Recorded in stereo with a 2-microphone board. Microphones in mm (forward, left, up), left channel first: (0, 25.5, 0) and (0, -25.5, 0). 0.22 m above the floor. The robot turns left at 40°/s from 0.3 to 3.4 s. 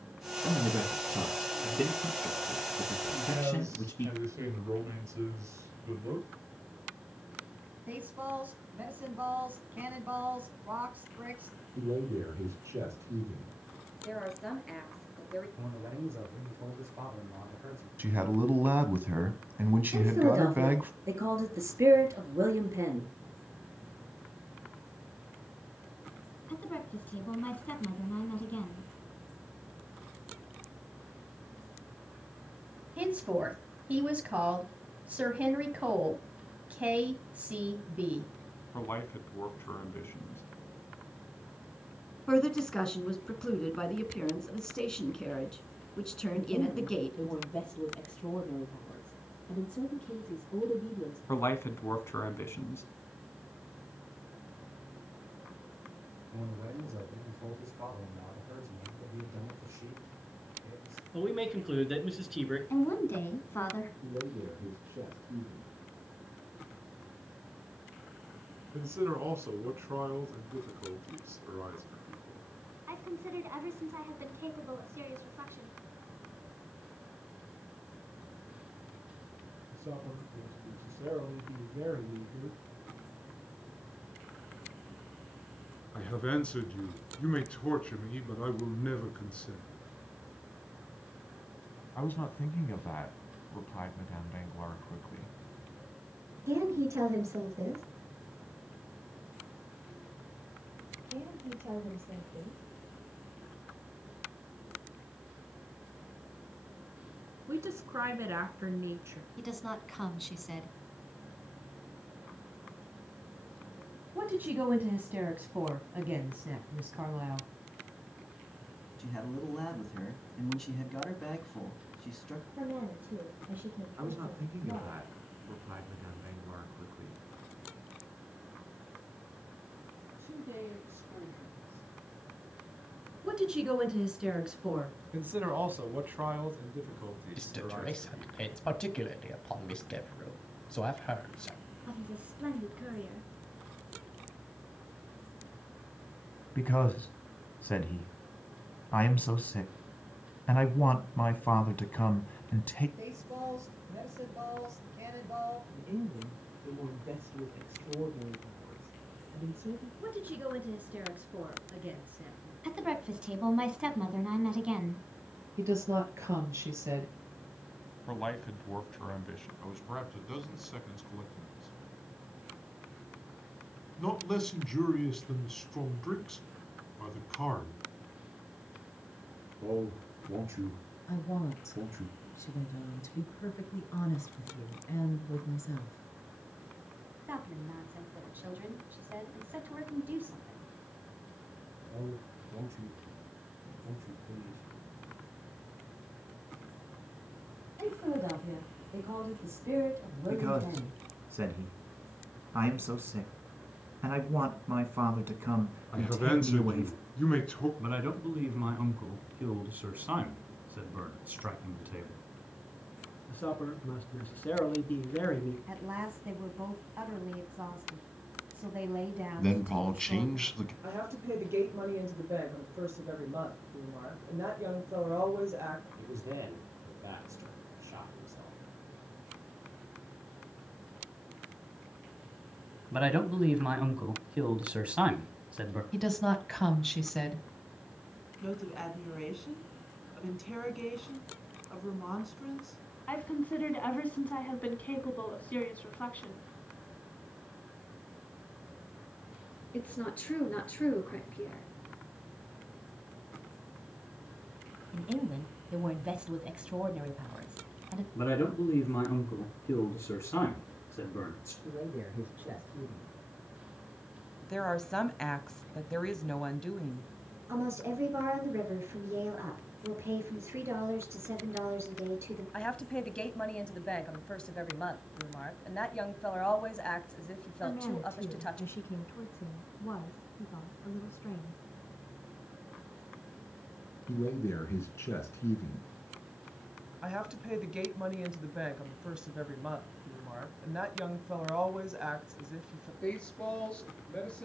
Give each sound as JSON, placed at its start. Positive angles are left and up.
{"t": 0.4, "sound": "a man speaking", "side_deg": -40, "distance_m": 2.5}
{"t": 3.1, "sound": "a man speaking", "side_deg": -75, "distance_m": 4.5}
{"t": 7.9, "sound": "a woman speaking", "side_deg": -35, "distance_m": 2.0}
{"t": 11.8, "sound": "a man speaking", "side_deg": -70, "distance_m": 5.5}
{"t": 14.0, "sound": "a woman speaking", "side_deg": 0, "distance_m": 4.0}
{"t": 15.6, "sound": "a man speaking", "side_deg": -60, "distance_m": 5.0}
{"t": 18.0, "sound": "a man speaking", "side_deg": -40, "distance_m": 1.4}
{"t": 19.9, "sound": "a woman speaking", "side_deg": -70, "distance_m": 3.0}
{"t": 26.5, "sound": "a woman speaking", "side_deg": 35, "distance_m": 2.5}
{"t": 33.0, "sound": "a woman speaking", "side_deg": -30, "distance_m": 1.4}
{"t": 38.7, "sound": "a man speaking", "side_deg": 50, "distance_m": 1.7}
{"t": 42.3, "sound": "a woman speaking", "side_deg": 10, "distance_m": 2.5}
{"t": 46.3, "sound": "a woman speaking", "side_deg": 25, "distance_m": 4.0}
{"t": 51.3, "sound": "a man speaking", "side_deg": 55, "distance_m": 1.6}
{"t": 56.3, "sound": "a man speaking", "side_deg": -75, "distance_m": 4.5}
{"t": 61.1, "sound": "a man speaking", "side_deg": -5, "distance_m": 2.5}
{"t": 62.7, "sound": "a woman speaking", "side_deg": 50, "distance_m": 2.5}
{"t": 64.0, "sound": "a man speaking", "side_deg": -70, "distance_m": 4.0}
{"t": 68.7, "sound": "a man speaking", "side_deg": -55, "distance_m": 2.5}
{"t": 72.9, "sound": "a woman speaking", "side_deg": -55, "distance_m": 1.7}
{"t": 79.7, "sound": "a man speaking", "side_deg": -65, "distance_m": 3.5}
{"t": 85.9, "sound": "a man speaking", "side_deg": 20, "distance_m": 2.0}
{"t": 92.0, "sound": "a man speaking", "side_deg": 40, "distance_m": 1.6}
{"t": 96.5, "sound": "a woman speaking", "side_deg": -70, "distance_m": 4.0}
{"t": 101.1, "sound": "a woman speaking", "side_deg": -45, "distance_m": 7.0}
{"t": 107.5, "sound": "a woman speaking", "side_deg": -60, "distance_m": 2.0}
{"t": 109.4, "sound": "a woman speaking", "side_deg": 0, "distance_m": 1.8}
{"t": 114.2, "sound": "a woman speaking", "side_deg": -40, "distance_m": 1.4}
{"t": 119.0, "sound": "a man speaking", "side_deg": 10, "distance_m": 1.8}
{"t": 122.6, "sound": "a woman speaking", "side_deg": -35, "distance_m": 5.0}
{"t": 124.0, "sound": "a man speaking", "side_deg": -55, "distance_m": 3.0}
{"t": 130.2, "sound": "a woman speaking", "side_deg": -50, "distance_m": 6.5}
{"t": 133.2, "sound": "a woman speaking", "side_deg": -15, "distance_m": 3.0}
{"t": 135.1, "sound": "a man speaking", "side_deg": -35, "distance_m": 1.5}
{"t": 137.4, "sound": "a man speaking", "side_deg": 15, "distance_m": 1.7}
{"t": 141.8, "sound": "a woman speaking", "side_deg": -30, "distance_m": 2.5}
{"t": 146.6, "sound": "a man speaking", "side_deg": 35, "distance_m": 1.3}
{"t": 153.0, "sound": "a woman speaking", "side_deg": -70, "distance_m": 4.0}
{"t": 155.7, "sound": "a woman speaking", "side_deg": -45, "distance_m": 4.5}
{"t": 160.0, "sound": "a woman speaking", "side_deg": -35, "distance_m": 3.0}
{"t": 162.6, "sound": "a woman speaking", "side_deg": -20, "distance_m": 1.9}
{"t": 165.6, "sound": "a woman speaking", "side_deg": -70, "distance_m": 5.5}
{"t": 168.1, "sound": "a man speaking", "side_deg": 10, "distance_m": 1.2}
{"t": 169.6, "sound": "a man speaking", "side_deg": -5, "distance_m": 1.9}
{"t": 174.0, "sound": "a man speaking", "side_deg": 5, "distance_m": 1.9}
{"t": 179.6, "sound": "a man speaking", "side_deg": -65, "distance_m": 4.0}
{"t": 181.1, "sound": "a woman speaking", "side_deg": 70, "distance_m": 2.5}
{"t": 187.3, "sound": "a woman speaking", "side_deg": -40, "distance_m": 1.9}
{"t": 191.9, "sound": "a man speaking", "side_deg": -60, "distance_m": 3.5}
{"t": 197.8, "sound": "a woman speaking", "side_deg": -60, "distance_m": 6.5}
{"t": 200.3, "sound": "a man speaking", "side_deg": -50, "distance_m": 2.0}
{"t": 205.9, "sound": "a man speaking", "side_deg": 20, "distance_m": 2.0}
{"t": 207.8, "sound": "a man speaking", "side_deg": -35, "distance_m": 2.0}
{"t": 213.3, "sound": "a man speaking", "side_deg": 35, "distance_m": 2.5}
{"t": 215.7, "sound": "a woman speaking", "side_deg": -35, "distance_m": 1.3}
{"t": 219.4, "sound": "a man speaking", "side_deg": 10, "distance_m": 1.4}
{"t": 220.8, "sound": "a woman speaking", "side_deg": -60, "distance_m": 6.0}
{"t": 226.0, "sound": "a man speaking", "side_deg": -80, "distance_m": 4.5}
{"t": 232.9, "sound": "a man speaking", "side_deg": -25, "distance_m": 1.5}
{"t": 235.9, "sound": "a woman speaking", "side_deg": 5, "distance_m": 1.5}
{"t": 238.4, "sound": "a woman speaking", "side_deg": 0, "distance_m": 2.5}
{"t": 243.1, "sound": "a woman speaking", "side_deg": 30, "distance_m": 2.5}
{"t": 249.7, "sound": "a woman speaking", "side_deg": 25, "distance_m": 4.0}
{"t": 254.9, "sound": "a woman speaking", "side_deg": -20, "distance_m": 1.1}
{"t": 258.1, "sound": "a man speaking", "side_deg": 50, "distance_m": 3.0}
{"t": 261.6, "sound": "a man speaking", "side_deg": -35, "distance_m": 4.0}
{"t": 264.4, "sound": "a woman speaking", "side_deg": 10, "distance_m": 1.0}
{"t": 267.5, "sound": "a woman speaking", "side_deg": -60, "distance_m": 4.0}
{"t": 272.5, "sound": "a woman speaking", "side_deg": 20, "distance_m": 1.0}
{"t": 277.6, "sound": "a woman speaking", "side_deg": 50, "distance_m": 1.9}
{"t": 284.1, "sound": "a man speaking", "side_deg": 60, "distance_m": 3.0}
{"t": 287.0, "sound": "a woman speaking", "side_deg": -15, "distance_m": 1.3}
{"t": 293.0, "sound": "a woman speaking", "side_deg": 20, "distance_m": 4.5}